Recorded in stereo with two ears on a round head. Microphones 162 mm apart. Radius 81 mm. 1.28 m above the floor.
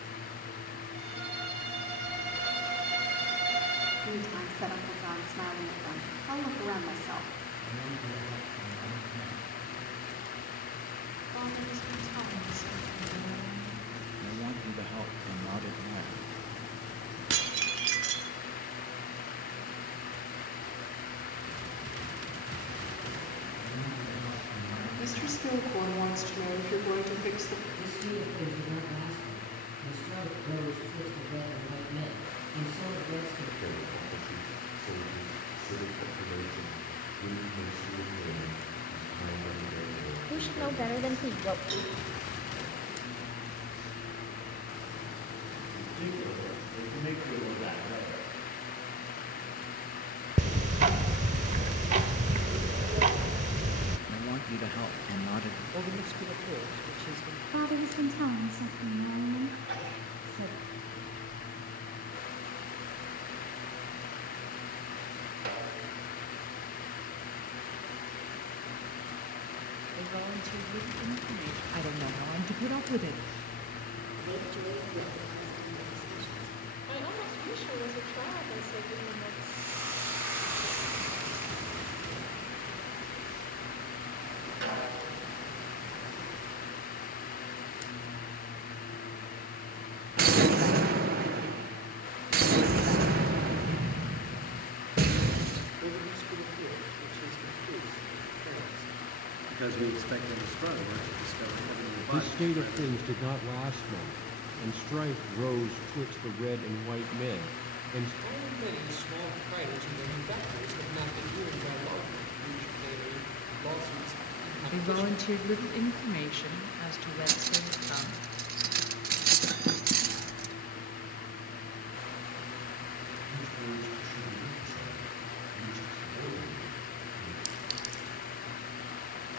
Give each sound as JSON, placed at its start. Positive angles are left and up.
{"t": 0.9, "sound": "a violin", "side_deg": -35, "distance_m": 7.0}
{"t": 4.0, "sound": "a woman speaking", "side_deg": -15, "distance_m": 4.0}
{"t": 7.6, "sound": "a man speaking", "side_deg": 5, "distance_m": 6.5}
{"t": 11.3, "sound": "a woman speaking", "side_deg": 80, "distance_m": 4.0}
{"t": 14.2, "sound": "a man speaking", "side_deg": -35, "distance_m": 2.0}
{"t": 17.3, "sound": "dishes clattering", "side_deg": -75, "distance_m": 1.8}
{"t": 23.6, "sound": "a man speaking", "side_deg": 75, "distance_m": 7.0}
{"t": 25.0, "sound": "a woman speaking", "side_deg": 45, "distance_m": 4.0}
{"t": 27.7, "sound": "a man speaking", "side_deg": -30, "distance_m": 9.0}
{"t": 33.6, "sound": "a man speaking", "side_deg": 75, "distance_m": 4.5}
{"t": 40.3, "sound": "a woman speaking", "side_deg": 5, "distance_m": 2.5}
{"t": 41.7, "sound": "a cowbell", "side_deg": -65, "distance_m": 5.0}
{"t": 45.7, "sound": "a man speaking", "side_deg": 35, "distance_m": 9.5}
{"t": 50.4, "sound": "ticking", "side_deg": -40, "distance_m": 1.3}
{"t": 54.1, "sound": "a man speaking", "side_deg": 55, "distance_m": 1.0}
{"t": 55.7, "sound": "a man speaking", "side_deg": -30, "distance_m": 1.9}
{"t": 57.5, "sound": "a woman speaking", "side_deg": -80, "distance_m": 1.9}
{"t": 59.5, "sound": "a sneeze", "side_deg": -65, "distance_m": 8.5}
{"t": 65.5, "sound": "a snare drum", "side_deg": -55, "distance_m": 2.5}
{"t": 70.0, "sound": "a woman speaking", "side_deg": -50, "distance_m": 2.0}
{"t": 71.7, "sound": "a woman speaking", "side_deg": -45, "distance_m": 1.1}
{"t": 74.2, "sound": "a woman speaking", "side_deg": -75, "distance_m": 4.0}
{"t": 76.9, "sound": "a woman speaking", "side_deg": 30, "distance_m": 4.0}
{"t": 79.4, "sound": "frying", "side_deg": -15, "distance_m": 8.0}
{"t": 84.6, "sound": "a snare drum", "side_deg": -65, "distance_m": 9.5}
{"t": 90.2, "sound": "an explosion", "side_deg": -55, "distance_m": 1.1}
{"t": 95.8, "sound": "a man speaking", "side_deg": -75, "distance_m": 3.0}
{"t": 99.5, "sound": "a man speaking", "side_deg": -80, "distance_m": 3.0}
{"t": 102.0, "sound": "a man speaking", "side_deg": -10, "distance_m": 0.8}
{"t": 108.2, "sound": "a man speaking", "side_deg": -40, "distance_m": 4.0}
{"t": 114.7, "sound": "a woman speaking", "side_deg": 60, "distance_m": 2.0}
{"t": 117.3, "sound": "cutlery clinking", "side_deg": -50, "distance_m": 0.9}
{"t": 123.3, "sound": "a man speaking", "side_deg": -70, "distance_m": 7.5}
{"t": 127.5, "sound": "a clink", "side_deg": -50, "distance_m": 2.5}